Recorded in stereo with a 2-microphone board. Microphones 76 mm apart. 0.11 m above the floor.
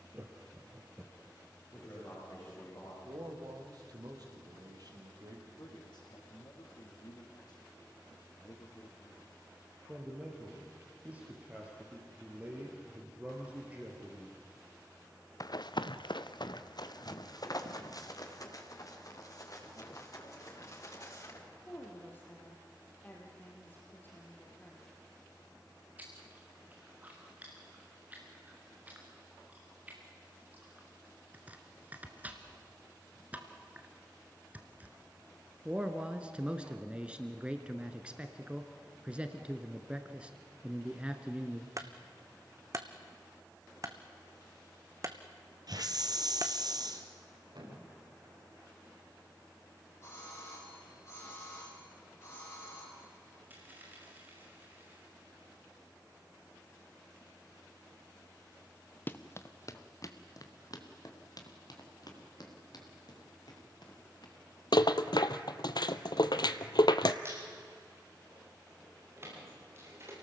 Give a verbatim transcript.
If you're not visually bought or wants to most of the nation's great frigates have never been really tested. Never been. Fundamentally, this catastrophe delayed the Brunswick jeopardy. Poor little Sarah. Everything is becoming a crisis. War was, to most of the nation, the great dramatic spectacle presented to them at breakfast and in the afternoon.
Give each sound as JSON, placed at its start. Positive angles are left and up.
{"t": 0.1, "sound": "laughter", "side_deg": -35, "distance_m": 2.5}
{"t": 1.7, "sound": "a man speaking", "side_deg": 25, "distance_m": 10.0}
{"t": 3.0, "sound": "a man speaking", "side_deg": -60, "distance_m": 4.0}
{"t": 5.5, "sound": "a man speaking", "side_deg": 55, "distance_m": 4.0}
{"t": 9.9, "sound": "a man speaking", "side_deg": -20, "distance_m": 3.0}
{"t": 15.4, "sound": "running footsteps", "side_deg": 50, "distance_m": 0.7}
{"t": 21.6, "sound": "a woman speaking", "side_deg": 25, "distance_m": 3.5}
{"t": 26.0, "sound": "chewing", "side_deg": -20, "distance_m": 4.0}
{"t": 31.3, "sound": "chopping", "side_deg": -20, "distance_m": 1.6}
{"t": 35.6, "sound": "a man speaking", "side_deg": -15, "distance_m": 1.2}
{"t": 41.8, "sound": "a clunk", "side_deg": -45, "distance_m": 1.2}
{"t": 45.7, "sound": "a hiss", "side_deg": -60, "distance_m": 1.6}
{"t": 47.5, "sound": "a thud", "side_deg": -75, "distance_m": 7.0}
{"t": 50.0, "sound": "a doorbell", "side_deg": 35, "distance_m": 6.5}
{"t": 53.5, "sound": "a dropped coin", "side_deg": -25, "distance_m": 7.0}
{"t": 59.1, "sound": "running footsteps", "side_deg": 25, "distance_m": 0.9}
{"t": 64.7, "sound": "a rattle", "side_deg": 70, "distance_m": 0.7}
{"t": 67.2, "sound": "a squeak", "side_deg": -35, "distance_m": 8.0}